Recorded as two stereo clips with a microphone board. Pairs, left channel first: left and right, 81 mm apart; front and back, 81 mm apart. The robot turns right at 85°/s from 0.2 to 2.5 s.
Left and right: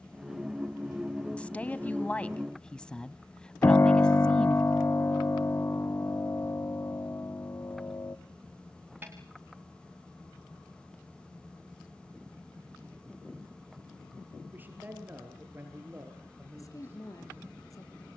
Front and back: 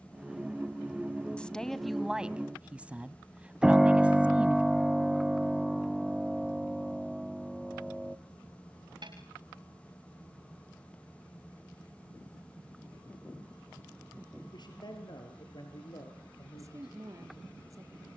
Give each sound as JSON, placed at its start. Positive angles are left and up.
{"t": 1.4, "sound": "a woman speaking", "azimuth_deg": 50, "distance_m": 1.1}
{"t": 3.6, "sound": "a piano", "azimuth_deg": 100, "distance_m": 0.6}
{"t": 9.0, "sound": "a snare drum", "azimuth_deg": -155, "distance_m": 6.0}
{"t": 14.5, "sound": "a man speaking", "azimuth_deg": -25, "distance_m": 5.0}
{"t": 16.6, "sound": "a woman speaking", "azimuth_deg": 135, "distance_m": 4.0}